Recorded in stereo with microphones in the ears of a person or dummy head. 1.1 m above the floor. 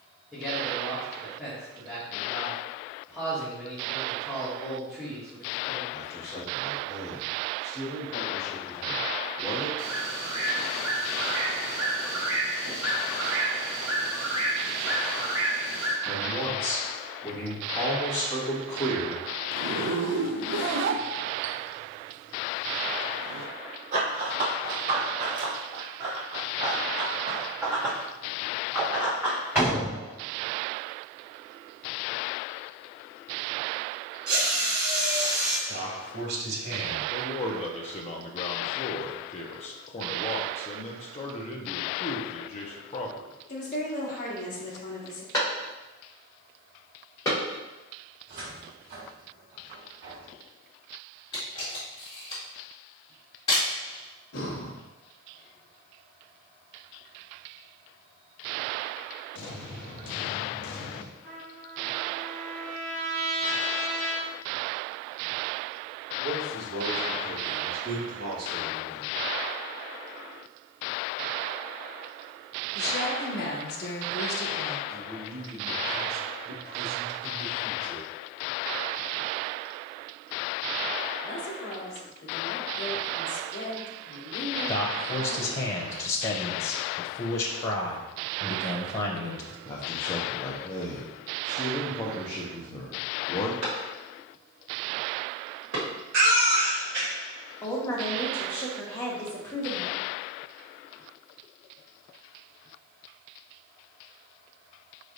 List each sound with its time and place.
0.3 s a man speaking: 5° left (ahead or behind), 1.7 m
5.9 s a man speaking: 30° left (ahead or behind), 1.8 m
9.8 s a bird: 60° right (ahead or behind), 1.7 m
16.1 s a man speaking: 25° left (ahead or behind), 1.2 m
19.5 s a zipper: 65° right (ahead or behind), 0.5 m
23.9 s running footsteps: 45° right (ahead or behind), 1.7 m; by 29.4 s centre (ahead or behind), 2.5 m
29.6 s a door slam: 5° right (ahead or behind), 1.8 m
34.3 s a drill: 55° right (ahead or behind), 1.1 m
35.7 s a man speaking: 60° right (ahead or behind), 1.4 m
37.1 s a man speaking: 35° left (ahead or behind), 0.6 m
43.5 s a woman speaking: 45° left (ahead or behind), 1.3 m
45.3 s a clap: 25° left (ahead or behind), 2 m
48.3 s a cupboard door: 50° right (ahead or behind), 1.4 m
51.3 s a camera shutter: 30° left (ahead or behind), 2 m
54.3 s breathing: 65° left (ahead or behind), 1.0 m
59.3 s an explosion: 60° left (ahead or behind), 1.5 m
61.2 s a trumpet: centre (ahead or behind), 2 m
66.2 s a man speaking: 15° right (ahead or behind), 1.9 m
72.8 s a woman speaking: 50° left (ahead or behind), 0.9 m
74.9 s a man speaking: 70° right (ahead or behind), 1.1 m
81.2 s a woman speaking: 60° left (ahead or behind), 1.1 m
84.7 s a man speaking: 35° left (ahead or behind), 0.6 m
89.7 s a man speaking: 30° left (ahead or behind), 0.6 m
93.6 s a clap: 55° right (ahead or behind), 1.6 m
96.1 s a baby crying: 45° right (ahead or behind), 1.7 m
97.6 s a woman speaking: 20° left (ahead or behind), 1.0 m